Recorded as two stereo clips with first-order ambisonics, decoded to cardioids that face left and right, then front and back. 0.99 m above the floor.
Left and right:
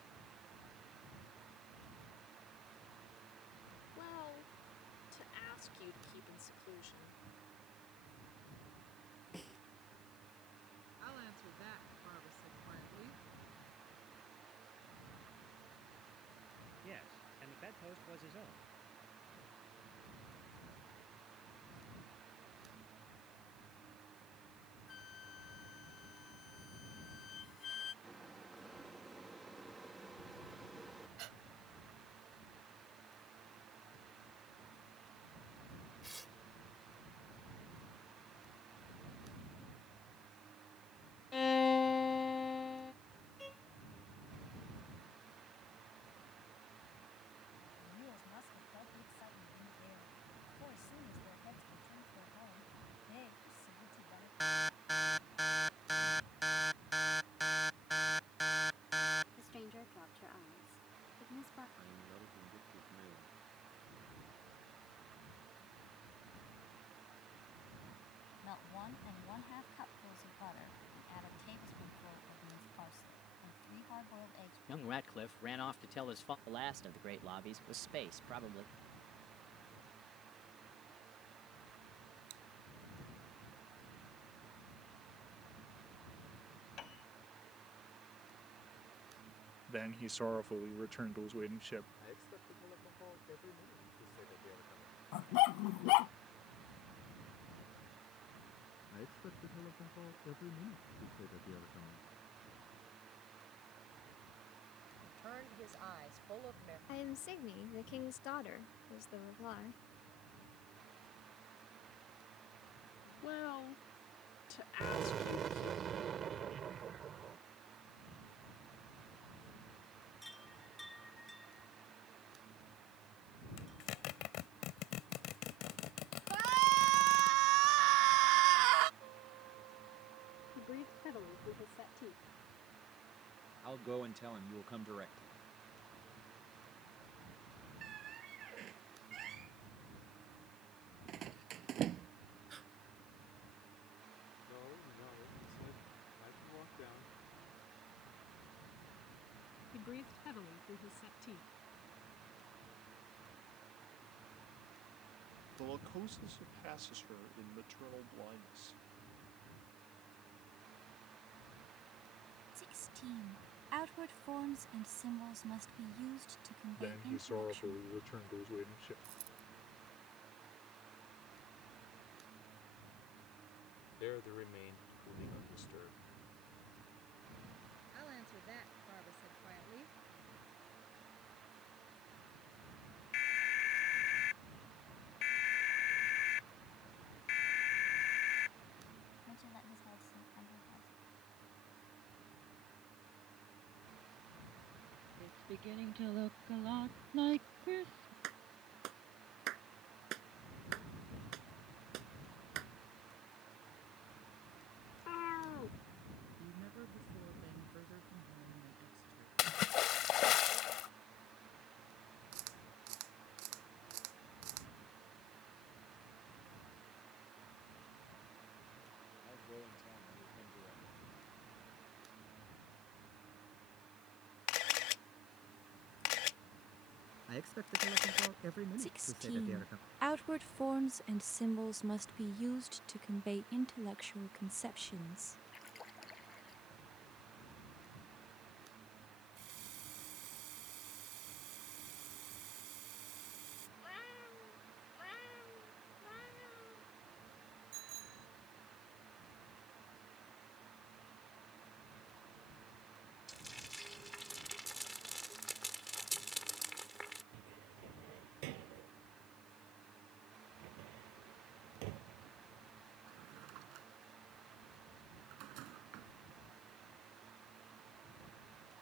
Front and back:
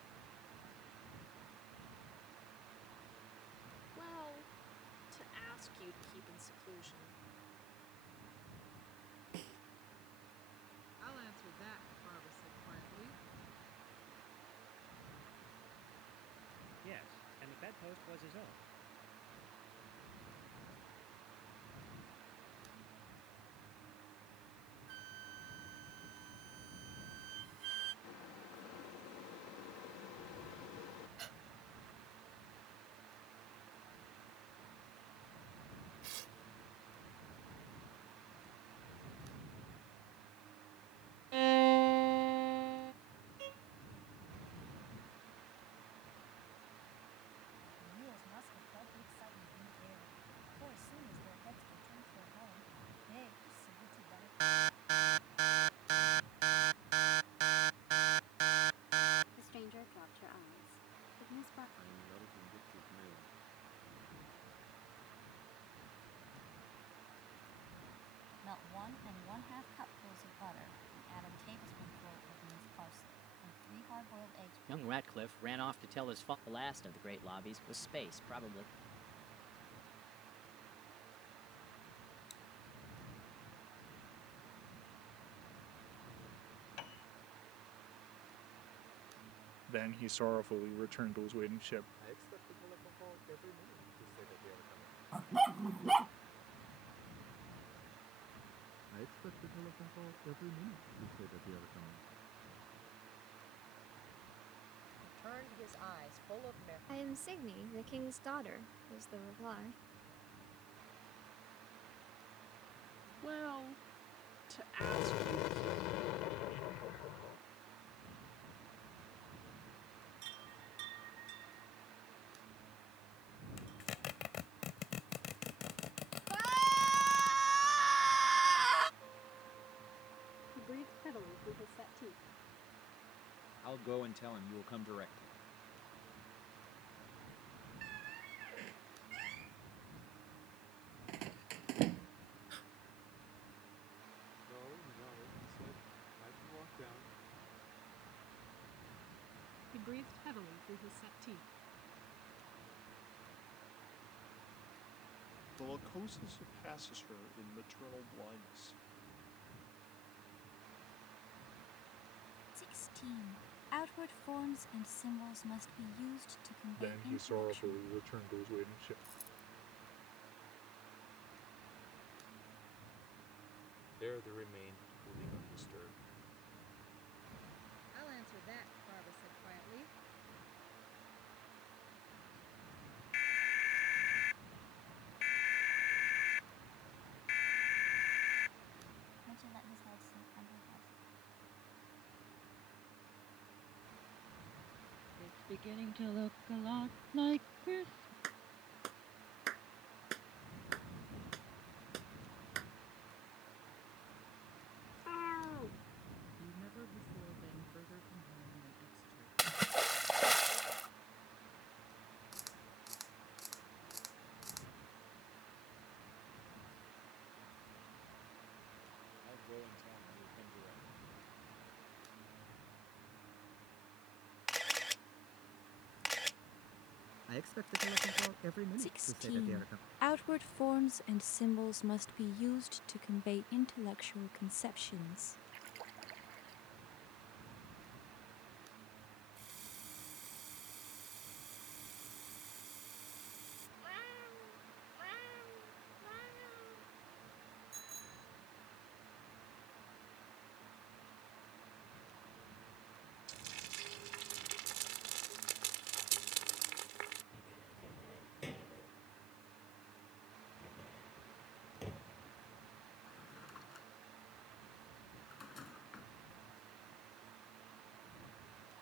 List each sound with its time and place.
3.8 s a woman speaking: 85° left
9.3 s a snare drum: straight behind
11.0 s a woman speaking: 115° right
16.8 s a man speaking: 160° right
24.9 s a flute: 150° left
28.0 s boiling: 5° right
31.2 s breathing: 125° right
36.0 s tearing paper: 175° right
41.3 s a violin: 160° left
43.4 s a violin: straight behind
47.8 s a woman speaking: 130° left
54.4 s an alarm: straight behind
59.4 s a woman speaking: 10° left
61.8 s a man speaking: 140° right
68.4 s a woman speaking: 120° left
74.7 s a man speaking: 145° left
76.5 s a man speaking: 90° right
82.3 s chewing: 75° right
86.8 s a piano: 35° left
89.7 s a man speaking: 170° right
92.0 s a man speaking: 145° left
95.1 s a dog barking: 100° left
98.9 s a man speaking: 145° left
105.0 s a woman speaking: 140° right
106.9 s a woman speaking: 120° left
113.0 s a woman speaking: 110° left
114.8 s an explosion: 30° right
120.2 s a chime: straight behind
123.6 s a zipper: 50° left
126.3 s a shout: 105° right
129.0 s a trumpet: 110° right
130.6 s a woman speaking: 65° left
133.6 s a man speaking: 20° right
137.8 s a squeak: 145° right
142.5 s breathing: 155° right
144.5 s a man speaking: 95° left
149.7 s a woman speaking: 145° left
155.6 s a man speaking: 75° right
162.6 s a woman speaking: 45° right
166.8 s a man speaking: 160° left
169.0 s a dropped coin: 90° right
174.0 s a man speaking: 80° left
177.9 s a woman speaking: 145° right
183.1 s an alarm: 45° left
189.3 s a woman speaking: 145° left
195.2 s singing: 120° right
198.2 s a clap: 130° right
204.9 s a cat meowing: 55° left
206.4 s a woman speaking: 110° right
209.4 s a splash: 95° left
212.3 s a camera shutter: 95° right
219.2 s a man speaking: 170° left
224.5 s a camera shutter: 90° left
227.3 s a man speaking: 150° right
228.8 s a woman speaking: 10° right
235.5 s a splash: 160° left
239.3 s a running tap: 120° right
243.8 s a cat meowing: 170° left
247.7 s a bicycle bell: 110° right
253.3 s frying: straight behind
257.3 s a cupboard door: 90° right
263.1 s a drawer: 65° right